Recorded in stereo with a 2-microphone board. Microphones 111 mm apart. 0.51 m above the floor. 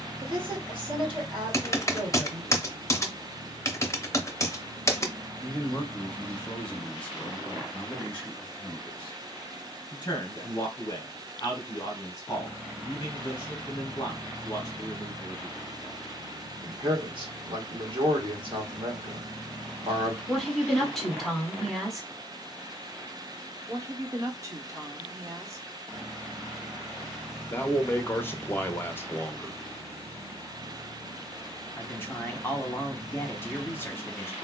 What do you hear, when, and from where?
0.2 s a woman speaking: 50° right (ahead or behind), 1.9 m
1.5 s typing on a keyboard: 30° left (ahead or behind), 0.7 m
5.4 s a man speaking: 15° left (ahead or behind), 0.8 m
9.9 s a man speaking: 35° left (ahead or behind), 1.5 m
16.6 s a man speaking: 45° right (ahead or behind), 1.3 m
20.3 s a woman speaking: 5° left (ahead or behind), 1.5 m
23.7 s a woman speaking: 30° right (ahead or behind), 0.9 m
27.5 s a man speaking: 20° left (ahead or behind), 0.6 m
31.8 s a man speaking: 20° left (ahead or behind), 0.9 m